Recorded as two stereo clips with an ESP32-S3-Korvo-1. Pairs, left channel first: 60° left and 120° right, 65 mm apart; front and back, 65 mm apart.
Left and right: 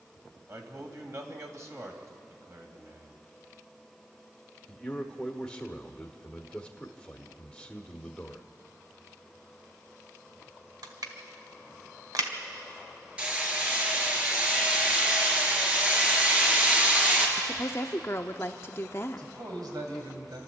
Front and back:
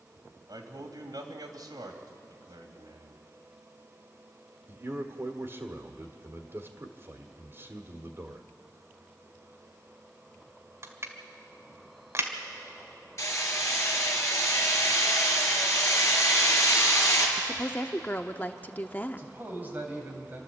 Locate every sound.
0.5 s a man speaking: 165° right, 3 m
4.7 s a man speaking: 140° left, 1.5 m
10.8 s crushing: 135° right, 1.7 m
13.2 s hammering: 50° right, 3.5 m
17.4 s a woman speaking: 45° left, 0.8 m
19.2 s a man speaking: 115° right, 4 m